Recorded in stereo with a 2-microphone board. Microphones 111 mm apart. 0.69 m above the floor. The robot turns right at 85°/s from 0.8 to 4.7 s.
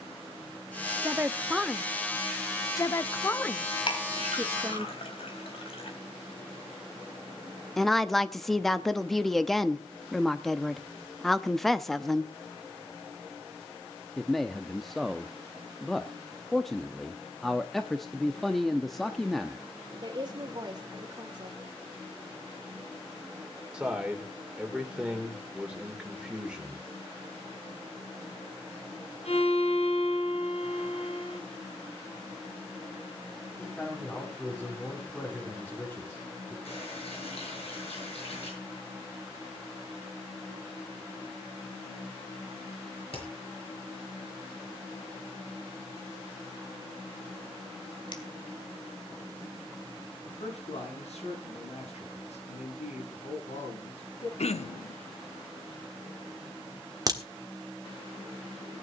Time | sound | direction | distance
1.0 | a woman speaking | 25° right (ahead or behind) | 0.5 m
3.9 | a clink | 50° left (ahead or behind) | 3.5 m
7.8 | a woman speaking | centre (ahead or behind) | 0.8 m
14.2 | a man speaking | centre (ahead or behind) | 0.7 m
20.0 | a woman speaking | 40° right (ahead or behind) | 2 m
23.7 | a man speaking | 10° right (ahead or behind) | 3 m
29.2 | a violin | 70° left (ahead or behind) | 3.5 m
33.6 | a man speaking | 10° left (ahead or behind) | 5.5 m
36.6 | a running tap | 65° left (ahead or behind) | 9 m
43.1 | hammering | 60° left (ahead or behind) | 7 m
48.1 | a finger snap | 45° left (ahead or behind) | 2.5 m
50.2 | a man speaking | 85° left | 7.5 m
54.4 | throat clearing | 75° left (ahead or behind) | 0.8 m
57.1 | a crack | 35° right (ahead or behind) | 1.6 m